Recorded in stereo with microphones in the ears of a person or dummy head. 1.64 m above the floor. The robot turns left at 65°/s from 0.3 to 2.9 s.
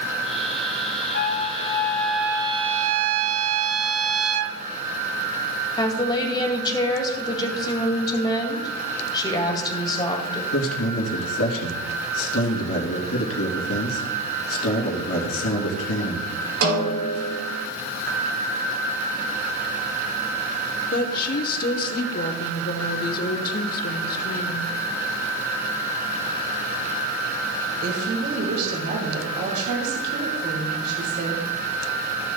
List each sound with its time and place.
1.1 s a trumpet: 70° left, 1.2 m; by 4.5 s 45° right, 1.2 m
5.8 s a woman speaking: 30° left (ahead or behind), 1.9 m
10.5 s a man speaking: 85° left, 2.5 m
16.6 s a snare drum: 65° right (ahead or behind), 3 m
20.9 s a woman speaking: 55° left (ahead or behind), 0.9 m
27.8 s a woman speaking: 50° right (ahead or behind), 2.5 m